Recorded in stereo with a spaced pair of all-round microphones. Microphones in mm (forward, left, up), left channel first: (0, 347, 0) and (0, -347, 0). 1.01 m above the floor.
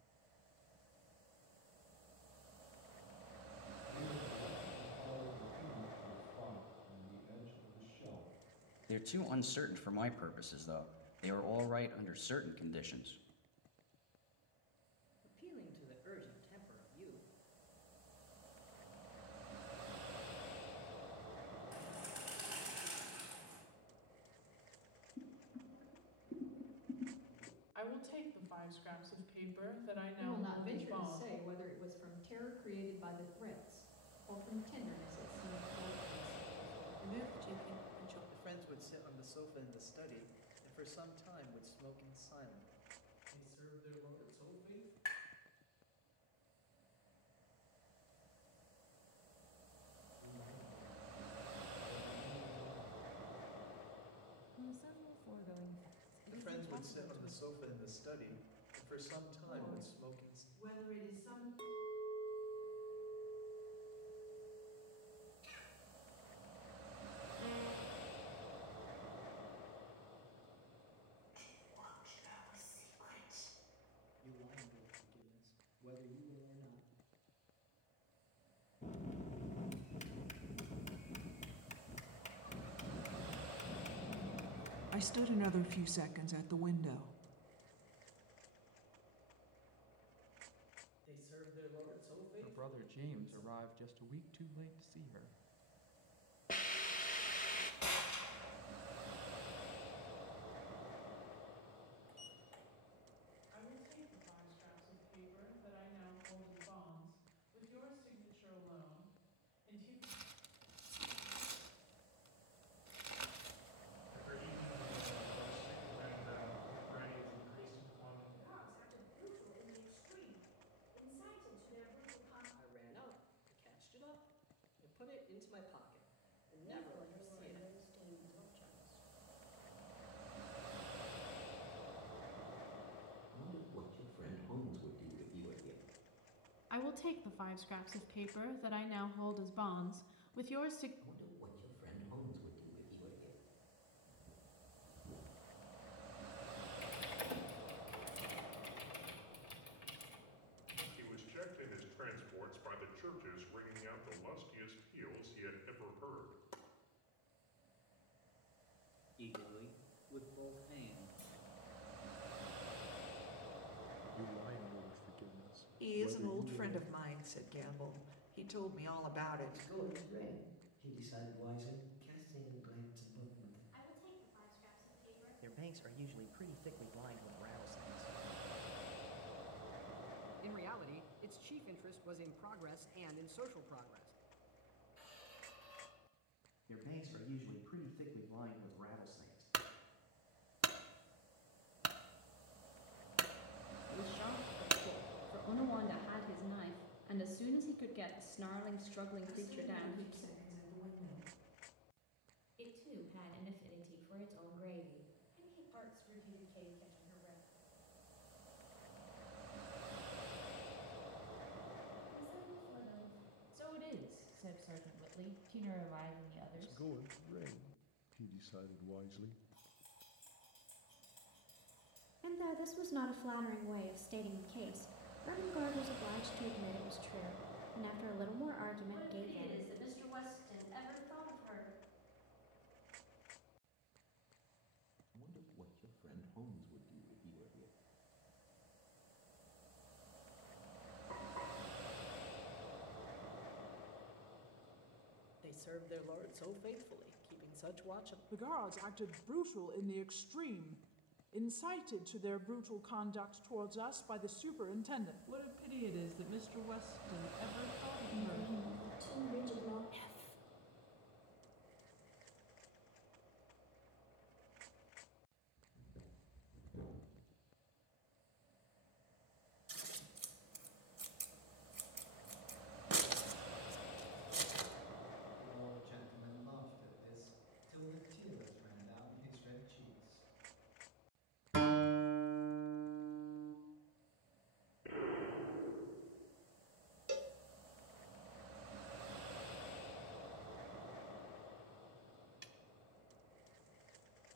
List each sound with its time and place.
3.9 s a man speaking: 40° left (ahead or behind), 3 m
8.9 s a man speaking: 40° left (ahead or behind), 0.8 m
15.2 s a man speaking: 10° left (ahead or behind), 2 m
21.7 s a bird: centre (ahead or behind), 5.5 m
25.2 s boiling: 15° left (ahead or behind), 1.7 m
27.8 s a woman speaking: 60° left (ahead or behind), 2.5 m
30.2 s a woman speaking: 10° right (ahead or behind), 3.5 m
37.0 s a woman speaking: 20° right (ahead or behind), 2.5 m
38.3 s a man speaking: 45° left (ahead or behind), 1.5 m
43.3 s a man speaking: 35° left (ahead or behind), 5 m
45.0 s tapping: 40° left (ahead or behind), 2.5 m
50.2 s a man speaking: 55° left (ahead or behind), 2.5 m
54.6 s a woman speaking: 35° left (ahead or behind), 0.9 m
56.3 s a man speaking: 75° left (ahead or behind), 2 m
59.4 s a woman speaking: 80° left, 7.5 m
61.6 s a clink: 5° left (ahead or behind), 0.9 m
65.4 s a cough: 40° left (ahead or behind), 8.5 m
67.4 s a piano: 65° left (ahead or behind), 3.5 m
71.3 s whispering: 55° left (ahead or behind), 3.5 m
74.2 s a man speaking: 15° right (ahead or behind), 2.5 m
78.8 s a bell: 10° left (ahead or behind), 0.8 m
84.9 s a woman speaking: 30° right (ahead or behind), 0.6 m
91.1 s a man speaking: 60° left (ahead or behind), 3 m
92.4 s a man speaking: 35° right (ahead or behind), 0.7 m
96.5 s a hiss: 10° left (ahead or behind), 0.9 m
97.8 s a gunshot: 25° left (ahead or behind), 1.0 m
102.1 s a sliding door: 30° left (ahead or behind), 2 m
103.5 s a woman speaking: 75° left (ahead or behind), 4.5 m
110.0 s crumpling: 25° right (ahead or behind), 0.9 m
114.1 s a man speaking: 40° left (ahead or behind), 9 m
118.3 s a woman speaking: 20° left (ahead or behind), 5 m
122.5 s a man speaking: 10° left (ahead or behind), 3 m
126.6 s a woman speaking: 55° left (ahead or behind), 3 m
133.3 s a man speaking: 30° left (ahead or behind), 3 m
136.7 s a woman speaking: 25° left (ahead or behind), 0.7 m
141.0 s a man speaking: 45° left (ahead or behind), 3 m
143.9 s breathing: 15° right (ahead or behind), 4 m
146.8 s typing on a keyboard: 55° left (ahead or behind), 1.7 m
151.0 s a man speaking: 75° left (ahead or behind), 2.5 m
156.5 s chopping: 65° left (ahead or behind), 1.6 m
159.2 s a man speaking: 15° left (ahead or behind), 2.0 m
161.2 s a clunk: 45° left (ahead or behind), 9 m
164.1 s a man speaking: 20° right (ahead or behind), 0.6 m
165.8 s a woman speaking: 75° left (ahead or behind), 1.3 m
169.5 s a man speaking: 20° left (ahead or behind), 5.5 m
173.7 s a woman speaking: 45° left (ahead or behind), 8 m
175.4 s a man speaking: 40° right (ahead or behind), 0.5 m
180.4 s a man speaking: 25° right (ahead or behind), 0.6 m
185.0 s a squeak: 55° left (ahead or behind), 8 m
186.7 s a man speaking: 30° left (ahead or behind), 1.2 m
189.5 s a clunk: 25° right (ahead or behind), 0.5 m
193.9 s a woman speaking: 50° left (ahead or behind), 1.4 m
199.3 s a woman speaking: 50° left (ahead or behind), 8.5 m
202.6 s a woman speaking: 10° right (ahead or behind), 4.5 m
205.7 s a woman speaking: 5° left (ahead or behind), 4.5 m
212.1 s a woman speaking: 20° left (ahead or behind), 6 m
213.5 s a woman speaking: 45° right (ahead or behind), 1.1 m
216.6 s a man speaking: 55° left (ahead or behind), 0.6 m
219.5 s cutlery clinking: 65° left (ahead or behind), 4.5 m
222.2 s a woman speaking: 5° right (ahead or behind), 1.9 m
228.9 s a woman speaking: 40° left (ahead or behind), 7.5 m
235.1 s a man speaking: 5° right (ahead or behind), 1.2 m
241.1 s frying: 40° left (ahead or behind), 8.5 m
245.4 s a man speaking: 80° left, 1.0 m
248.3 s a woman speaking: 10° right (ahead or behind), 0.6 m
255.3 s a woman speaking: 30° right (ahead or behind), 1.1 m
258.0 s a woman speaking: 10° left (ahead or behind), 4 m
259.9 s whispering: 10° left (ahead or behind), 0.9 m
265.6 s breathing: 15° left (ahead or behind), 3.5 m
269.7 s scissors: 30° right (ahead or behind), 0.8 m
275.4 s a man speaking: 30° left (ahead or behind), 5 m
281.5 s a guitar: 30° right (ahead or behind), 1.9 m
284.9 s an explosion: 80° left, 5 m
287.1 s a cowbell: 25° right (ahead or behind), 0.6 m
292.4 s a snare drum: 15° right (ahead or behind), 0.8 m